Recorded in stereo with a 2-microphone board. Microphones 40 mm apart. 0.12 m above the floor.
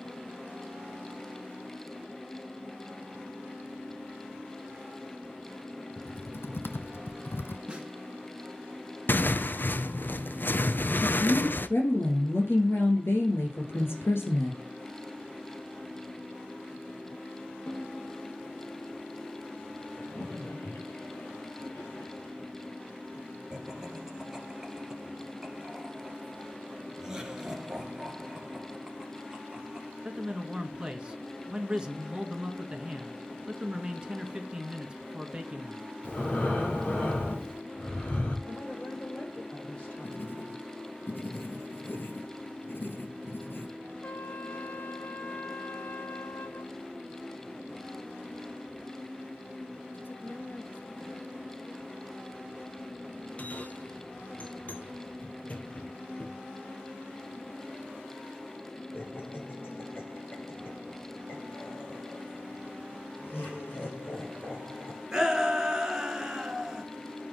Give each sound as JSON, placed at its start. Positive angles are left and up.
{"t": 6.0, "sound": "typing on a keyboard", "side_deg": 70, "distance_m": 0.7}
{"t": 7.7, "sound": "a snare drum", "side_deg": -25, "distance_m": 2.5}
{"t": 9.1, "sound": "tearing paper", "side_deg": 55, "distance_m": 0.8}
{"t": 11.0, "sound": "a woman speaking", "side_deg": 70, "distance_m": 5.5}
{"t": 17.7, "sound": "a snare drum", "side_deg": 40, "distance_m": 8.0}
{"t": 20.0, "sound": "a splash", "side_deg": 65, "distance_m": 7.5}
{"t": 23.5, "sound": "laughter", "side_deg": -15, "distance_m": 2.0}
{"t": 30.1, "sound": "a man speaking", "side_deg": -25, "distance_m": 1.3}
{"t": 36.0, "sound": "breathing", "side_deg": 30, "distance_m": 4.0}
{"t": 38.5, "sound": "a woman speaking", "side_deg": 30, "distance_m": 7.5}
{"t": 40.0, "sound": "writing", "side_deg": 55, "distance_m": 1.9}
{"t": 44.0, "sound": "a trumpet", "side_deg": 45, "distance_m": 0.8}
{"t": 49.9, "sound": "a woman speaking", "side_deg": 50, "distance_m": 2.0}
{"t": 53.1, "sound": "a bell", "side_deg": 35, "distance_m": 2.0}
{"t": 58.9, "sound": "laughter", "side_deg": 55, "distance_m": 8.0}
{"t": 65.1, "sound": "a shout", "side_deg": -15, "distance_m": 1.9}